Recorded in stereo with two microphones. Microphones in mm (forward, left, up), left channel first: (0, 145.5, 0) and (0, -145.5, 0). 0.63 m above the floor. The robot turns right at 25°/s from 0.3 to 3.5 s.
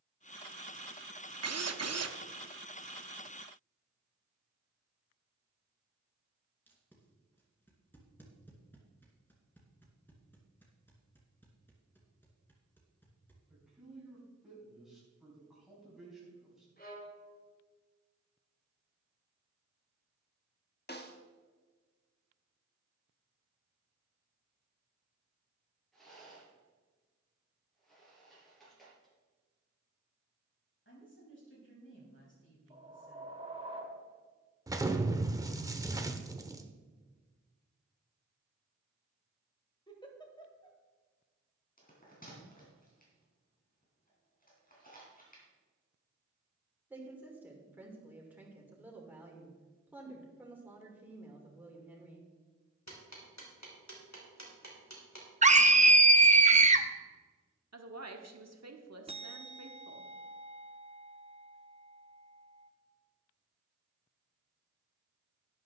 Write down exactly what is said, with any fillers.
Peculiar fitness for the cultivation of. I misunderstood your name last evening, he said. They consisted principally of trinkets of little value, plundered from the slaughtered females of William Henry. As a wife, she was faithless and faithful.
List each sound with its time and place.
1.4 s a drill: 60° right (ahead or behind), 0.7 m; by 2.2 s 55° right (ahead or behind), 0.7 m
6.7 s tape being pulled: 5° left (ahead or behind), 2.5 m
13.5 s a man speaking: centre (ahead or behind), 4 m
16.8 s a violin: 30° left (ahead or behind), 2.5 m
20.9 s a snare drum: 35° left (ahead or behind), 1.1 m
25.9 s a rattle: centre (ahead or behind), 5.5 m
30.9 s a woman speaking: 45° left (ahead or behind), 4.5 m
32.7 s a whoosh: 20° right (ahead or behind), 1.9 m
34.7 s an explosion: 10° right (ahead or behind), 0.8 m
39.9 s a giggle: 15° left (ahead or behind), 1.7 m
41.8 s a bell: 30° left (ahead or behind), 3.5 m
46.9 s a woman speaking: 5° right (ahead or behind), 2.5 m
52.9 s ticking: 65° left (ahead or behind), 2.5 m
55.4 s a scream: 25° right (ahead or behind), 0.9 m
57.7 s a woman speaking: 60° right (ahead or behind), 1.2 m
59.1 s a bell: 20° right (ahead or behind), 0.6 m